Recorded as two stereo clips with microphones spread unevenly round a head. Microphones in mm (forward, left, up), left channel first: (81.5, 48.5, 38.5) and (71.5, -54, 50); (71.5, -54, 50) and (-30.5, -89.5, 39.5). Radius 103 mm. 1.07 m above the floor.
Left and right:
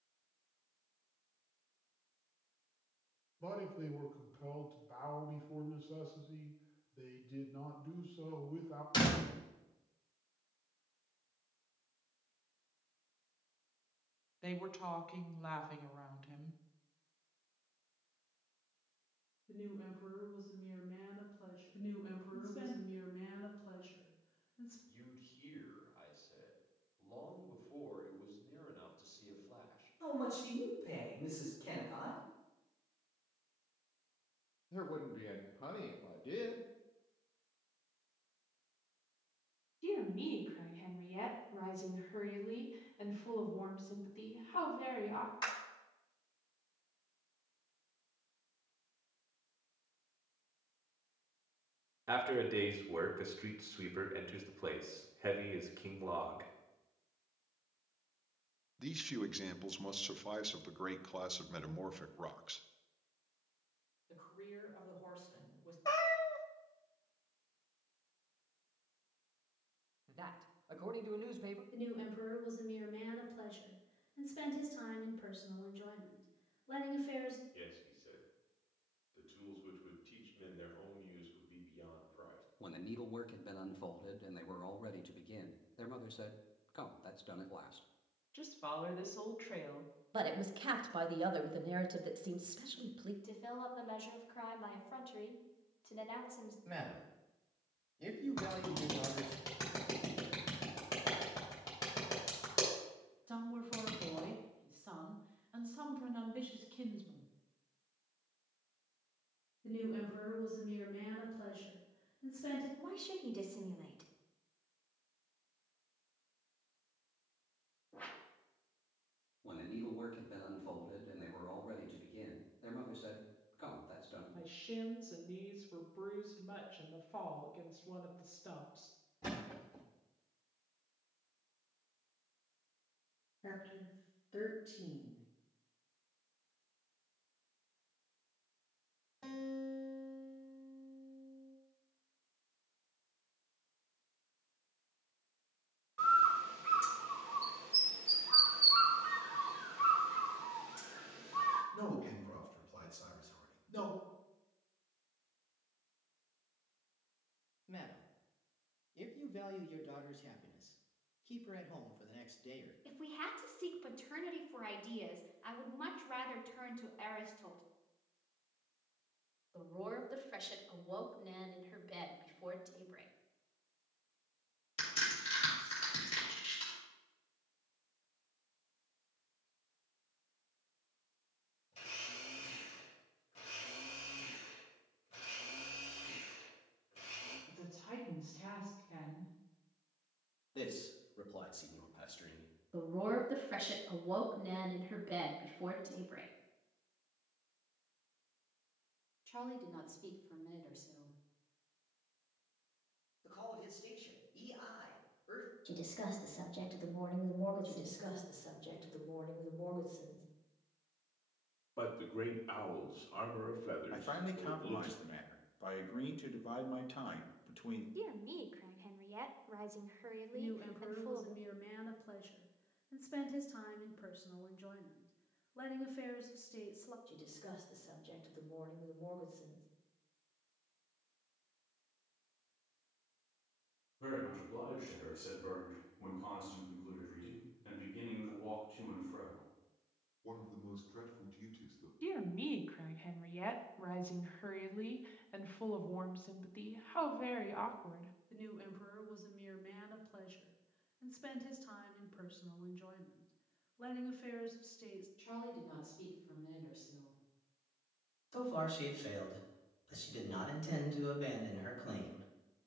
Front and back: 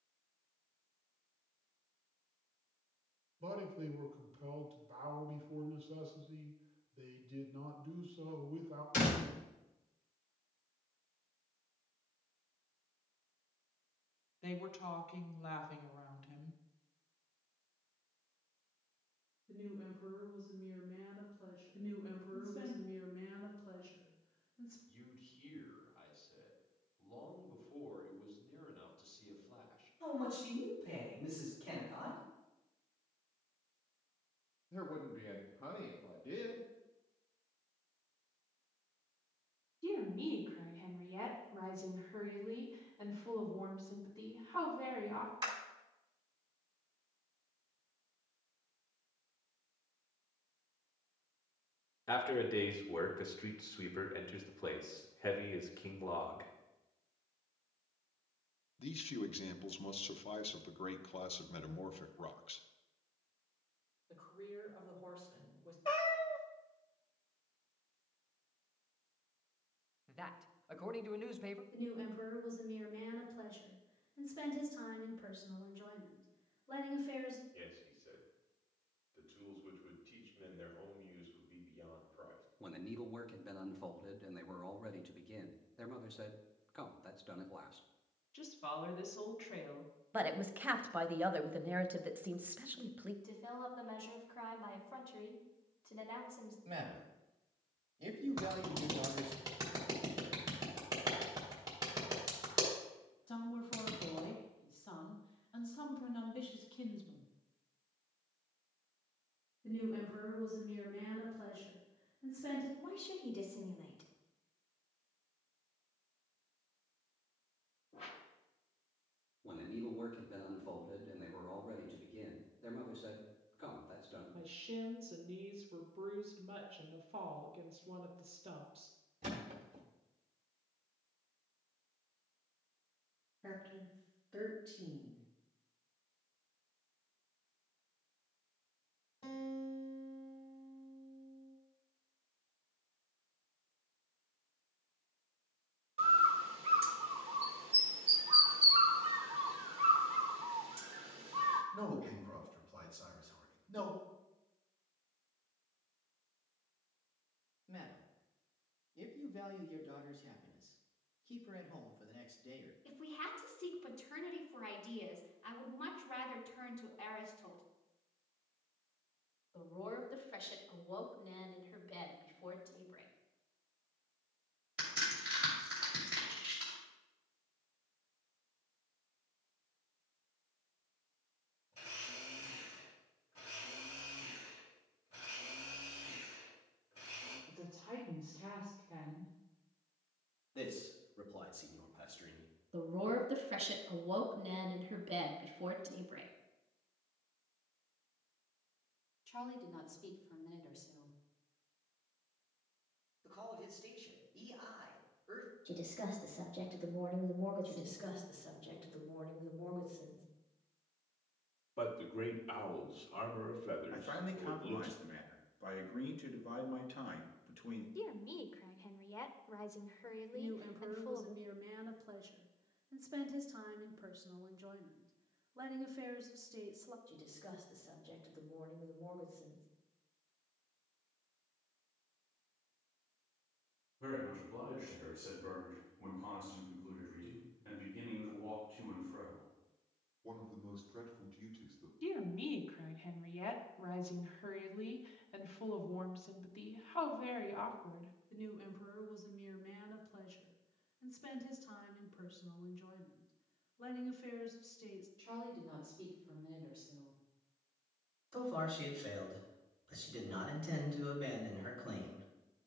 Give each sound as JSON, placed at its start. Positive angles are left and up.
{"t": 3.4, "sound": "a man speaking", "azimuth_deg": 160, "distance_m": 1.4}
{"t": 8.9, "sound": "a door slam", "azimuth_deg": 40, "distance_m": 1.6}
{"t": 14.4, "sound": "a woman speaking", "azimuth_deg": 5, "distance_m": 1.1}
{"t": 19.5, "sound": "a woman speaking", "azimuth_deg": 105, "distance_m": 1.8}
{"t": 21.7, "sound": "a woman speaking", "azimuth_deg": 90, "distance_m": 1.4}
{"t": 24.9, "sound": "a man speaking", "azimuth_deg": 25, "distance_m": 3.5}
{"t": 30.0, "sound": "a man speaking", "azimuth_deg": 35, "distance_m": 4.0}
{"t": 34.7, "sound": "a man speaking", "azimuth_deg": 80, "distance_m": 0.7}
{"t": 39.8, "sound": "a woman speaking", "azimuth_deg": 85, "distance_m": 2.0}
{"t": 45.4, "sound": "a clap", "azimuth_deg": 140, "distance_m": 1.7}
{"t": 52.1, "sound": "a man speaking", "azimuth_deg": -35, "distance_m": 1.7}
{"t": 58.8, "sound": "a man speaking", "azimuth_deg": -5, "distance_m": 0.7}
{"t": 64.1, "sound": "a woman speaking", "azimuth_deg": 85, "distance_m": 3.5}
{"t": 65.8, "sound": "a cat meowing", "azimuth_deg": 40, "distance_m": 0.6}
{"t": 70.1, "sound": "a man speaking", "azimuth_deg": -85, "distance_m": 0.8}
{"t": 71.7, "sound": "a woman speaking", "azimuth_deg": 75, "distance_m": 3.0}
{"t": 77.5, "sound": "a man speaking", "azimuth_deg": 65, "distance_m": 3.5}
{"t": 82.6, "sound": "a man speaking", "azimuth_deg": 110, "distance_m": 0.5}
{"t": 88.3, "sound": "a woman speaking", "azimuth_deg": 15, "distance_m": 1.5}
{"t": 90.1, "sound": "a woman speaking", "azimuth_deg": -100, "distance_m": 0.7}
{"t": 93.2, "sound": "a woman speaking", "azimuth_deg": 70, "distance_m": 1.6}
{"t": 96.7, "sound": "a man speaking", "azimuth_deg": 165, "distance_m": 1.6}
{"t": 98.4, "sound": "a clap", "azimuth_deg": 140, "distance_m": 1.0}
{"t": 103.3, "sound": "a woman speaking", "azimuth_deg": -20, "distance_m": 1.8}
{"t": 109.6, "sound": "a woman speaking", "azimuth_deg": 80, "distance_m": 2.5}
{"t": 112.8, "sound": "a woman speaking", "azimuth_deg": 10, "distance_m": 2.5}
{"t": 117.9, "sound": "a whoosh", "azimuth_deg": 15, "distance_m": 1.2}
{"t": 119.4, "sound": "a man speaking", "azimuth_deg": 65, "distance_m": 2.5}
{"t": 124.3, "sound": "a woman speaking", "azimuth_deg": 160, "distance_m": 1.0}
{"t": 129.2, "sound": "a thud", "azimuth_deg": 155, "distance_m": 1.2}
{"t": 133.4, "sound": "a woman speaking", "azimuth_deg": 100, "distance_m": 1.6}
{"t": 139.2, "sound": "a guitar", "azimuth_deg": -5, "distance_m": 1.6}
{"t": 146.0, "sound": "a bird", "azimuth_deg": 160, "distance_m": 1.0}
{"t": 151.7, "sound": "a man speaking", "azimuth_deg": 100, "distance_m": 3.0}
{"t": 157.7, "sound": "a man speaking", "azimuth_deg": 70, "distance_m": 1.1}
{"t": 162.8, "sound": "a woman speaking", "azimuth_deg": 10, "distance_m": 2.0}
{"t": 169.5, "sound": "a woman speaking", "azimuth_deg": -10, "distance_m": 2.5}
{"t": 174.8, "sound": "a crack", "azimuth_deg": 120, "distance_m": 2.0}
{"t": 181.7, "sound": "a blender", "azimuth_deg": 70, "distance_m": 3.5}
{"t": 187.5, "sound": "a woman speaking", "azimuth_deg": 95, "distance_m": 2.5}
{"t": 190.6, "sound": "a man speaking", "azimuth_deg": 55, "distance_m": 1.4}
{"t": 192.7, "sound": "a woman speaking", "azimuth_deg": -170, "distance_m": 1.3}
{"t": 199.3, "sound": "a woman speaking", "azimuth_deg": 20, "distance_m": 2.0}
{"t": 203.2, "sound": "a man speaking", "azimuth_deg": 110, "distance_m": 2.0}
{"t": 205.7, "sound": "a woman speaking", "azimuth_deg": 50, "distance_m": 2.0}
{"t": 207.6, "sound": "a woman speaking", "azimuth_deg": 40, "distance_m": 3.5}
{"t": 211.8, "sound": "a man speaking", "azimuth_deg": 30, "distance_m": 2.5}
{"t": 213.9, "sound": "a man speaking", "azimuth_deg": 55, "distance_m": 0.9}
{"t": 217.9, "sound": "a woman speaking", "azimuth_deg": -35, "distance_m": 0.8}
{"t": 220.3, "sound": "a woman speaking", "azimuth_deg": 150, "distance_m": 0.7}
{"t": 227.1, "sound": "a woman speaking", "azimuth_deg": 90, "distance_m": 2.5}
{"t": 234.0, "sound": "a man speaking", "azimuth_deg": 60, "distance_m": 4.0}
{"t": 240.2, "sound": "a man speaking", "azimuth_deg": 105, "distance_m": 3.0}
{"t": 242.0, "sound": "a woman speaking", "azimuth_deg": 15, "distance_m": 1.1}
{"t": 248.3, "sound": "a woman speaking", "azimuth_deg": 5, "distance_m": 1.6}
{"t": 255.2, "sound": "a woman speaking", "azimuth_deg": 90, "distance_m": 3.0}
{"t": 258.3, "sound": "a man speaking", "azimuth_deg": 105, "distance_m": 3.0}